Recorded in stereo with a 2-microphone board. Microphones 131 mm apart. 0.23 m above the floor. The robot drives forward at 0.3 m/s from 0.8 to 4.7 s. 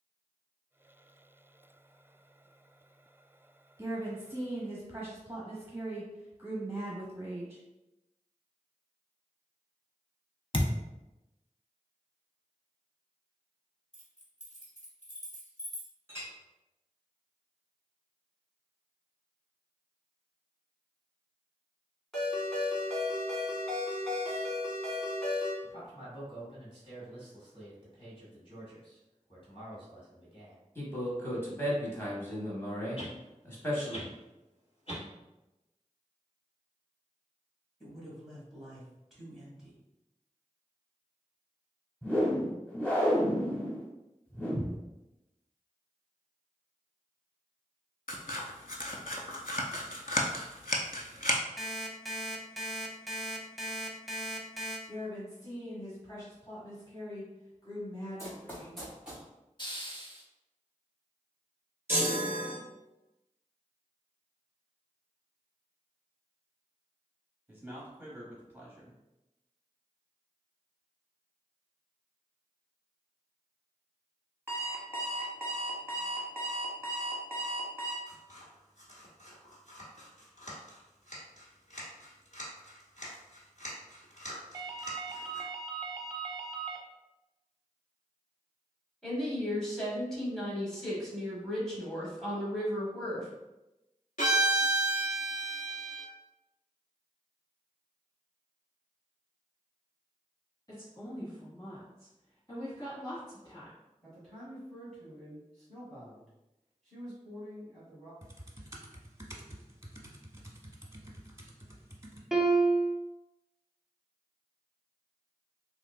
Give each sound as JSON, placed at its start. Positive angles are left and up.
{"t": 3.8, "sound": "a woman speaking", "side_deg": -20, "distance_m": 1.0}
{"t": 10.5, "sound": "a thud", "side_deg": 40, "distance_m": 0.5}
{"t": 13.9, "sound": "keys jangling", "side_deg": 55, "distance_m": 1.5}
{"t": 16.1, "sound": "a clink", "side_deg": -15, "distance_m": 1.9}
{"t": 22.1, "sound": "a ringtone", "side_deg": 5, "distance_m": 1.4}
{"t": 25.6, "sound": "a man speaking", "side_deg": 40, "distance_m": 2.0}
{"t": 30.8, "sound": "a man speaking", "side_deg": 20, "distance_m": 1.1}
{"t": 33.0, "sound": "a whoosh", "side_deg": 45, "distance_m": 1.4}
{"t": 37.8, "sound": "a man speaking", "side_deg": 0, "distance_m": 1.6}
{"t": 42.0, "sound": "a whoosh", "side_deg": 10, "distance_m": 1.2}
{"t": 48.1, "sound": "scissors", "side_deg": 90, "distance_m": 0.5}
{"t": 51.6, "sound": "an alarm clock", "side_deg": 0, "distance_m": 0.5}
{"t": 54.9, "sound": "a woman speaking", "side_deg": 25, "distance_m": 1.3}
{"t": 58.2, "sound": "running footsteps", "side_deg": 20, "distance_m": 1.1}
{"t": 59.6, "sound": "a hiss", "side_deg": 35, "distance_m": 0.6}
{"t": 61.9, "sound": "a chime", "side_deg": -15, "distance_m": 1.3}
{"t": 67.5, "sound": "a man speaking", "side_deg": -15, "distance_m": 0.9}
{"t": 74.5, "sound": "an alarm clock", "side_deg": -20, "distance_m": 0.9}
{"t": 78.1, "sound": "scissors", "side_deg": 65, "distance_m": 1.3}
{"t": 84.5, "sound": "a ringtone", "side_deg": -25, "distance_m": 0.7}
{"t": 89.0, "sound": "a woman speaking", "side_deg": 5, "distance_m": 1.1}
{"t": 94.2, "sound": "a violin", "side_deg": 80, "distance_m": 0.7}
{"t": 100.7, "sound": "a woman speaking", "side_deg": 30, "distance_m": 1.5}
{"t": 104.0, "sound": "a man speaking", "side_deg": 5, "distance_m": 1.9}
{"t": 108.2, "sound": "typing on a keyboard", "side_deg": -25, "distance_m": 0.6}
{"t": 112.3, "sound": "a piano", "side_deg": -5, "distance_m": 0.5}